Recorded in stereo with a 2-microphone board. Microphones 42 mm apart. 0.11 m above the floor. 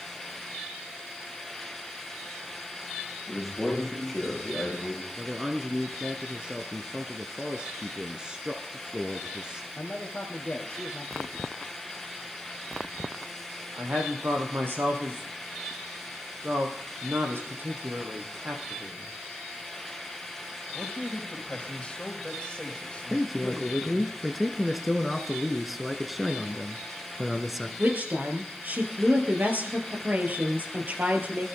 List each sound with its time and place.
3.3 s a man speaking: 5° left (ahead or behind), 6.5 m
5.2 s a woman speaking: 25° right (ahead or behind), 1.2 m
9.8 s a man speaking: 20° left (ahead or behind), 3 m
13.8 s a woman speaking: 70° right (ahead or behind), 3.5 m
20.7 s a man speaking: 25° left (ahead or behind), 4.5 m
23.1 s a man speaking: 5° right (ahead or behind), 1.2 m
27.8 s a woman speaking: 45° right (ahead or behind), 2.5 m